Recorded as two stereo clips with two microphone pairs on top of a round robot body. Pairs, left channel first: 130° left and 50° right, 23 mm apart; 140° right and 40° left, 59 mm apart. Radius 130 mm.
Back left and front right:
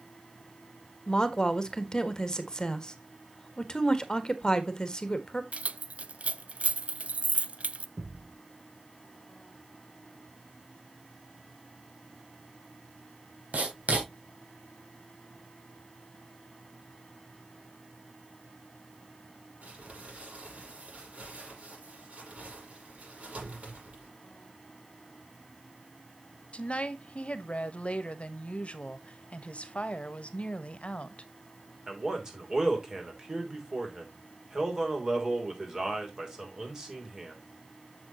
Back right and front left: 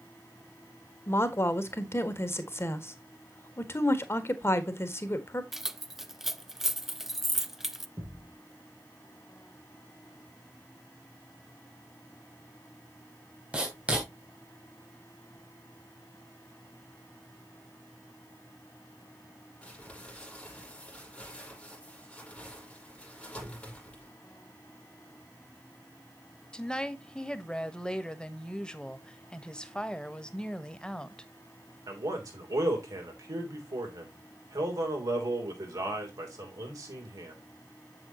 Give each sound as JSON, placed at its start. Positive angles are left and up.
{"t": 1.1, "sound": "a woman speaking", "azimuth_deg": -170, "distance_m": 1.7}
{"t": 5.5, "sound": "keys jangling", "azimuth_deg": -55, "distance_m": 0.6}
{"t": 8.0, "sound": "a thud", "azimuth_deg": -30, "distance_m": 5.0}
{"t": 13.5, "sound": "writing", "azimuth_deg": -30, "distance_m": 3.0}
{"t": 19.6, "sound": "crumpling", "azimuth_deg": -70, "distance_m": 6.5}
{"t": 26.5, "sound": "a woman speaking", "azimuth_deg": 155, "distance_m": 1.2}
{"t": 31.9, "sound": "a man speaking", "azimuth_deg": 20, "distance_m": 3.0}